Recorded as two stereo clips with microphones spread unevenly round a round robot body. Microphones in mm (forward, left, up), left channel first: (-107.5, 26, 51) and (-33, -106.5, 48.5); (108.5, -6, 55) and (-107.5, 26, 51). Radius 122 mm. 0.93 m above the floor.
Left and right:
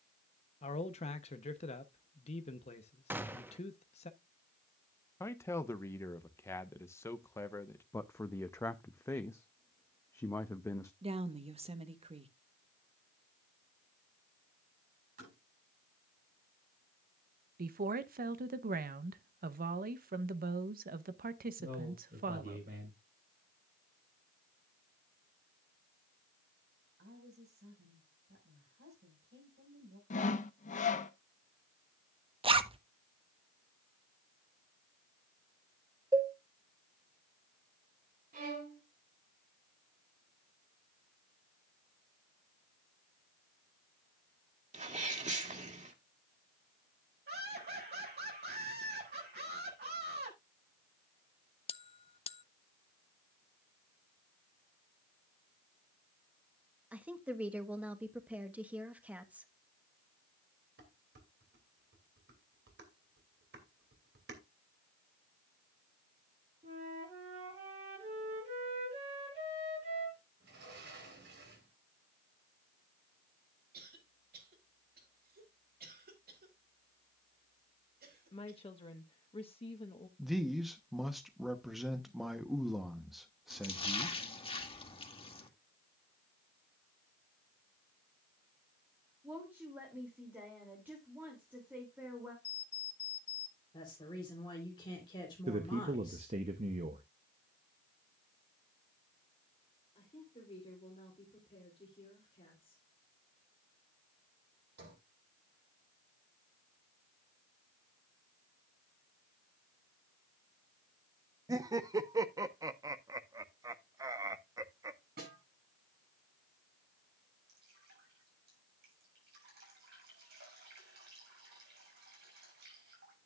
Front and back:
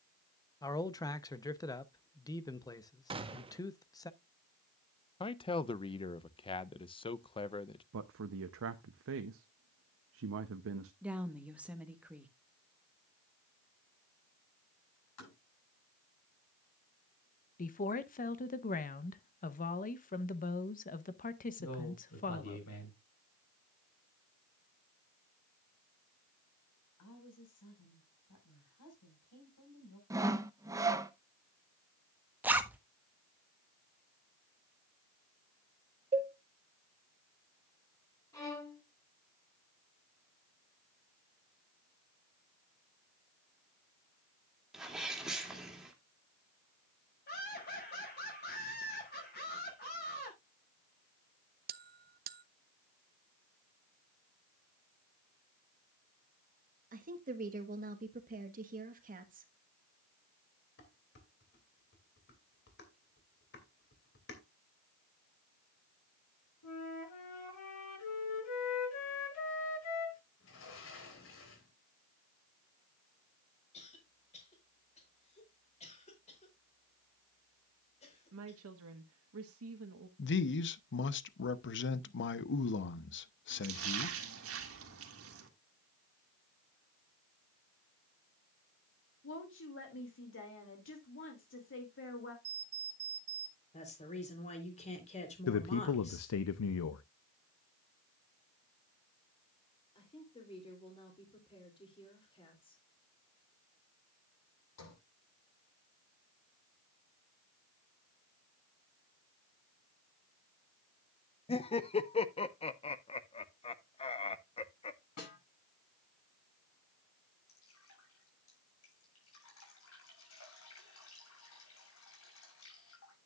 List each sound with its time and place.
0.6 s a man speaking: 65° left, 0.7 m
3.1 s a gunshot: 135° right, 1.0 m
5.2 s a man speaking: 50° left, 0.6 m
7.9 s a man speaking: 165° right, 0.7 m
11.0 s a woman speaking: 105° right, 1.2 m
15.2 s tapping: 10° right, 8 m
17.6 s a woman speaking: 60° right, 0.8 m
21.6 s a man speaking: 15° right, 4.5 m
27.0 s a woman speaking: 25° right, 5 m
30.1 s sawing: 100° left, 0.7 m
32.4 s a zipper: 110° right, 1.1 m
36.1 s a cowbell: 130° right, 1.7 m
38.3 s a violin: 85° right, 4.5 m
44.7 s a sneeze: 100° right, 2.5 m
47.3 s laughter: 55° right, 5.5 m
51.7 s a bell: 155° left, 0.6 m
56.9 s a woman speaking: 140° right, 1.3 m
60.8 s dishes clattering: 55° right, 2.5 m
66.6 s a flute: straight ahead, 7.5 m
70.4 s a sliding door: 40° right, 4 m
73.7 s a cough: 70° right, 4.5 m
78.3 s a woman speaking: 170° left, 1.2 m
80.2 s a man speaking: 30° left, 0.8 m
83.5 s a splash: 170° left, 2.0 m
89.2 s a woman speaking: 20° left, 2.5 m
92.4 s an alarm clock: 130° left, 2.5 m
93.7 s a woman speaking: 50° left, 3.5 m
95.5 s a man speaking: 10° right, 0.6 m
100.0 s a woman speaking: 60° left, 3 m
104.8 s a sliding door: 30° right, 7.5 m
111.5 s laughter: 30° right, 0.8 m
115.2 s a snare drum: 20° right, 8.5 m
117.5 s dripping: 35° right, 7.5 m